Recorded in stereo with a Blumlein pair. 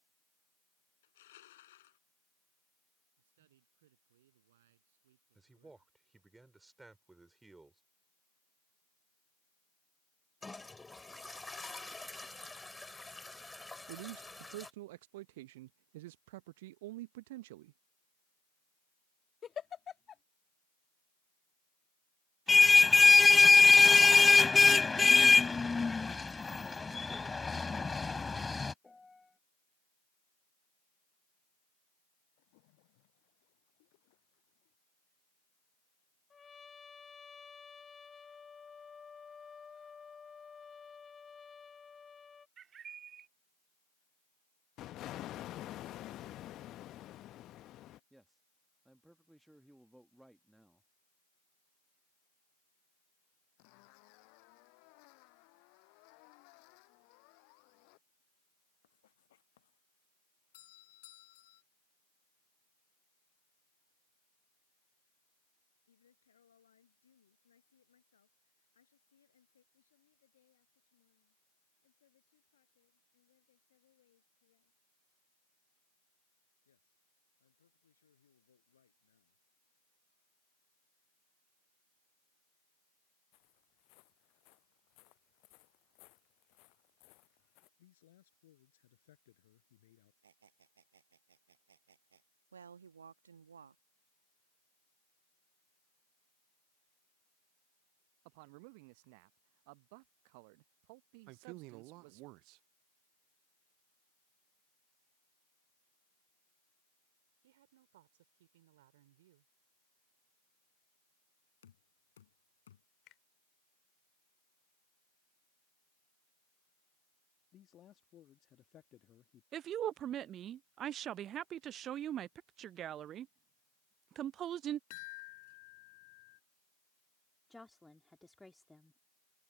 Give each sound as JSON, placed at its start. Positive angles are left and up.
{"t": 1.0, "sound": "crushing", "azimuth_deg": 55}
{"t": 3.2, "sound": "a man speaking", "azimuth_deg": -60}
{"t": 5.3, "sound": "a man speaking", "azimuth_deg": -10}
{"t": 10.4, "sound": "a toilet flushing", "azimuth_deg": 10}
{"t": 13.9, "sound": "a man speaking", "azimuth_deg": -50}
{"t": 19.4, "sound": "a giggle", "azimuth_deg": 20}
{"t": 22.5, "sound": "a car horn", "azimuth_deg": 10}
{"t": 28.8, "sound": "a piano", "azimuth_deg": 10}
{"t": 32.4, "sound": "a splash", "azimuth_deg": 50}
{"t": 36.3, "sound": "a trumpet", "azimuth_deg": 15}
{"t": 42.6, "sound": "a bird", "azimuth_deg": -25}
{"t": 44.8, "sound": "an explosion", "azimuth_deg": 35}
{"t": 48.1, "sound": "a man speaking", "azimuth_deg": -5}
{"t": 53.6, "sound": "a zipper", "azimuth_deg": 45}
{"t": 58.8, "sound": "writing", "azimuth_deg": 60}
{"t": 60.5, "sound": "a doorbell", "azimuth_deg": 55}
{"t": 65.9, "sound": "a woman speaking", "azimuth_deg": 70}
{"t": 69.7, "sound": "a woman speaking", "azimuth_deg": 60}
{"t": 76.7, "sound": "a man speaking", "azimuth_deg": 70}
{"t": 83.3, "sound": "footsteps", "azimuth_deg": 45}
{"t": 87.8, "sound": "a man speaking", "azimuth_deg": 60}
{"t": 90.2, "sound": "a squeak", "azimuth_deg": -70}
{"t": 92.5, "sound": "a woman speaking", "azimuth_deg": -70}
{"t": 98.2, "sound": "a man speaking", "azimuth_deg": -45}
{"t": 101.3, "sound": "a man speaking", "azimuth_deg": -40}
{"t": 107.4, "sound": "a woman speaking", "azimuth_deg": -55}
{"t": 111.6, "sound": "knocking", "azimuth_deg": 65}
{"t": 113.1, "sound": "a finger snap", "azimuth_deg": 35}
{"t": 117.5, "sound": "a man speaking", "azimuth_deg": 30}
{"t": 119.5, "sound": "a woman speaking", "azimuth_deg": -30}
{"t": 124.9, "sound": "a chime", "azimuth_deg": 50}
{"t": 127.5, "sound": "a woman speaking", "azimuth_deg": 5}